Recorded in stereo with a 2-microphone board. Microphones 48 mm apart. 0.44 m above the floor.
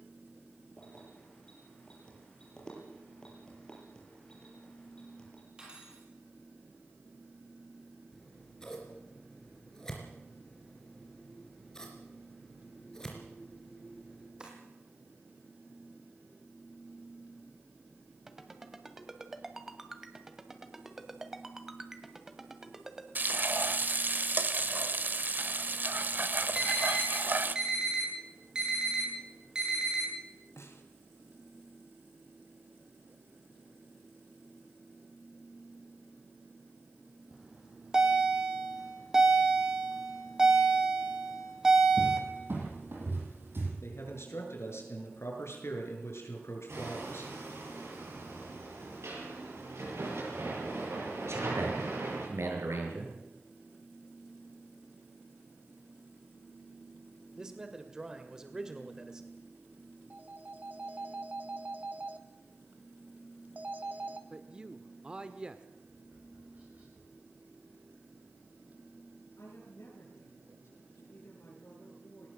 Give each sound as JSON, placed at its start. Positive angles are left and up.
{"t": 0.8, "sound": "keys jangling", "side_deg": 20, "distance_m": 6.0}
{"t": 5.6, "sound": "cutlery clinking", "side_deg": -15, "distance_m": 8.0}
{"t": 8.1, "sound": "scissors", "side_deg": 10, "distance_m": 4.5}
{"t": 14.4, "sound": "a drawer", "side_deg": -20, "distance_m": 4.5}
{"t": 18.3, "sound": "a ringtone", "side_deg": -10, "distance_m": 1.8}
{"t": 23.1, "sound": "frying", "side_deg": -45, "distance_m": 1.2}
{"t": 26.6, "sound": "an alarm", "side_deg": -15, "distance_m": 9.5}
{"t": 30.6, "sound": "a snare drum", "side_deg": 70, "distance_m": 2.5}
{"t": 37.3, "sound": "a bell", "side_deg": -15, "distance_m": 3.0}
{"t": 42.0, "sound": "a cupboard door", "side_deg": -55, "distance_m": 7.0}
{"t": 43.8, "sound": "a man speaking", "side_deg": 65, "distance_m": 6.0}
{"t": 46.7, "sound": "hammering", "side_deg": -75, "distance_m": 8.0}
{"t": 51.3, "sound": "a man speaking", "side_deg": -70, "distance_m": 6.5}
{"t": 57.4, "sound": "a man speaking", "side_deg": -15, "distance_m": 2.0}
{"t": 60.1, "sound": "a phone ringing", "side_deg": -35, "distance_m": 1.4}
{"t": 64.3, "sound": "a man speaking", "side_deg": -20, "distance_m": 1.1}
{"t": 65.9, "sound": "tapping", "side_deg": -40, "distance_m": 9.5}
{"t": 69.4, "sound": "a woman speaking", "side_deg": 80, "distance_m": 7.0}